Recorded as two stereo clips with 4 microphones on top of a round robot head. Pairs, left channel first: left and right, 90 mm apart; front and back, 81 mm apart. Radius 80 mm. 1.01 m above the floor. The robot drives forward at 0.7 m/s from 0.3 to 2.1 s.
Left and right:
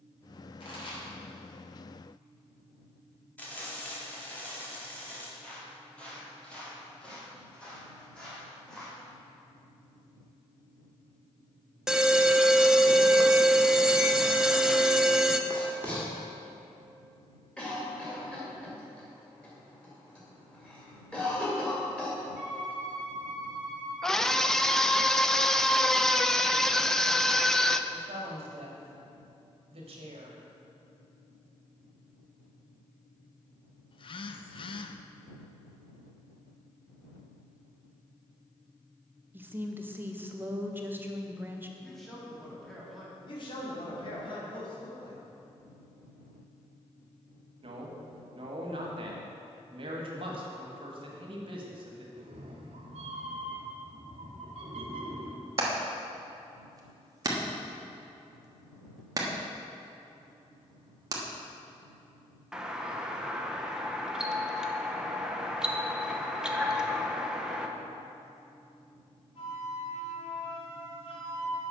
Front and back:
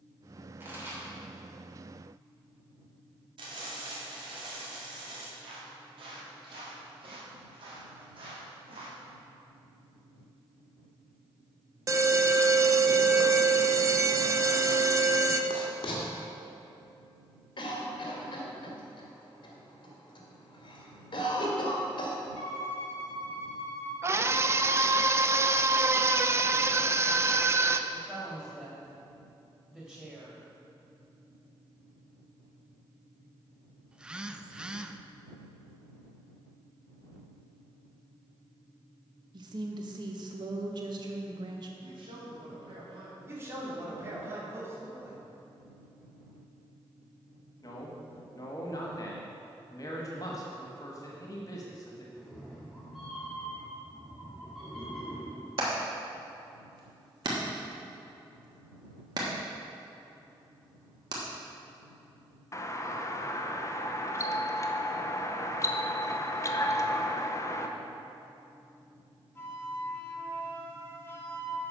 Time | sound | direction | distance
0.6 | a pop | 110° left | 3 m
3.4 | frying | 165° left | 2.5 m
5.4 | footsteps | 165° left | 1.8 m
11.9 | an alarm | 170° right | 0.6 m
15.5 | writing | 10° left | 1.5 m
17.6 | a cough | 10° left | 2 m
22.4 | a violin | 10° right | 1.5 m
24.0 | a scream | 170° left | 0.6 m
27.9 | a woman speaking | 100° right | 1.7 m
33.9 | a phone buzzing | 100° left | 0.5 m
39.3 | a woman speaking | 155° right | 1.1 m
41.8 | a man speaking | straight behind | 2.5 m
43.3 | a man speaking | 120° left | 2.5 m
47.6 | a man speaking | 55° right | 1.3 m
52.2 | a cat meowing | 95° right | 0.8 m
55.6 | hammering | 140° right | 1.4 m
62.5 | a doorbell | 10° right | 0.7 m
69.3 | a flute | 60° left | 1.7 m